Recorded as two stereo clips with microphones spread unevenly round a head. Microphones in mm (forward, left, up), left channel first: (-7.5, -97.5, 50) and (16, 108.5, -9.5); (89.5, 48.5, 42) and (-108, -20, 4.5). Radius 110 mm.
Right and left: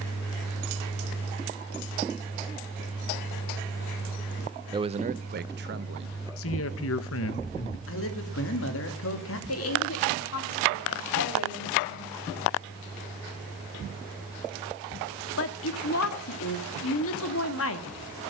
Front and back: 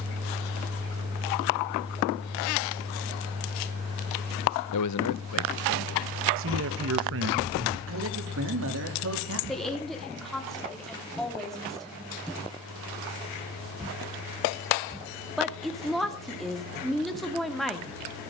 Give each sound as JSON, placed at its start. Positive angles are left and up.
{"t": 4.7, "sound": "a man speaking", "azimuth_deg": 15, "distance_m": 0.7}
{"t": 6.4, "sound": "a man speaking", "azimuth_deg": -130, "distance_m": 1.3}
{"t": 7.9, "sound": "a man speaking", "azimuth_deg": -135, "distance_m": 3.0}
{"t": 9.5, "sound": "a woman speaking", "azimuth_deg": -70, "distance_m": 4.0}
{"t": 15.4, "sound": "a woman speaking", "azimuth_deg": -70, "distance_m": 2.0}